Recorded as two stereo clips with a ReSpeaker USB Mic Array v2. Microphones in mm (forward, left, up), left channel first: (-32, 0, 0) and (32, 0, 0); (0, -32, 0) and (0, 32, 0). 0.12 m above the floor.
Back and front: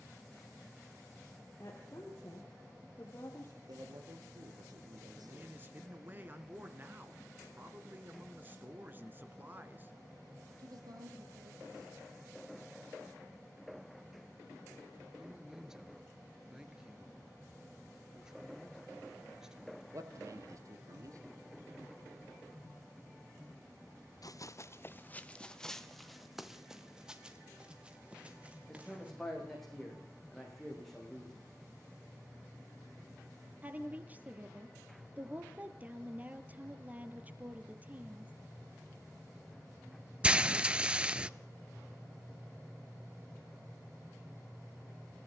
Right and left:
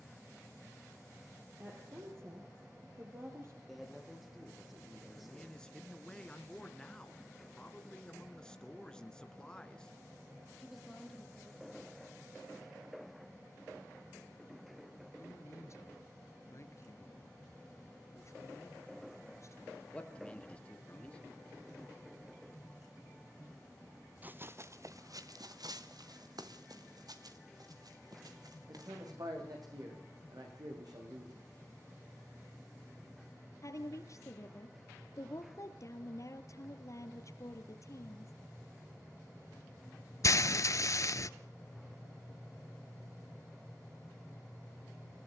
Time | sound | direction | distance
1.6 | a woman speaking | 135° left | 4 m
3.7 | a man speaking | straight ahead | 4 m
5.2 | a man speaking | 20° right | 1.6 m
10.6 | a woman speaking | straight ahead | 4 m
15.2 | a man speaking | 80° right | 1.8 m
19.9 | a man speaking | 20° right | 2.5 m
24.2 | running footsteps | 155° left | 1.1 m
28.7 | a man speaking | 95° left | 7.5 m
33.6 | a woman speaking | 65° right | 2.5 m
40.2 | frying | 70° right | 0.5 m